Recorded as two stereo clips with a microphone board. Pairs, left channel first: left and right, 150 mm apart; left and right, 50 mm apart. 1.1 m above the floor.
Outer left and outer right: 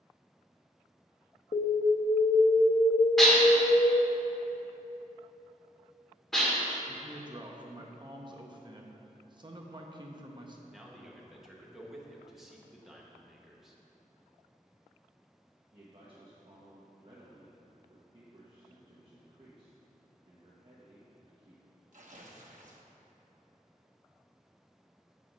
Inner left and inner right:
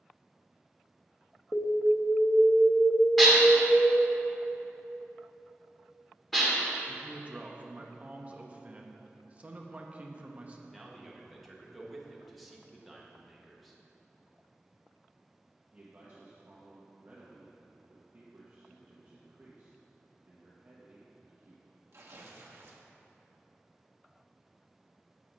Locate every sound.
1.5 s an alarm: 55° left (ahead or behind), 0.6 m
3.2 s dishes clattering: centre (ahead or behind), 1.9 m
6.9 s a man speaking: 30° right (ahead or behind), 0.7 m
10.7 s a man speaking: centre (ahead or behind), 1.0 m
15.7 s a man speaking: 35° right (ahead or behind), 0.9 m
21.9 s tearing paper: 60° right (ahead or behind), 0.9 m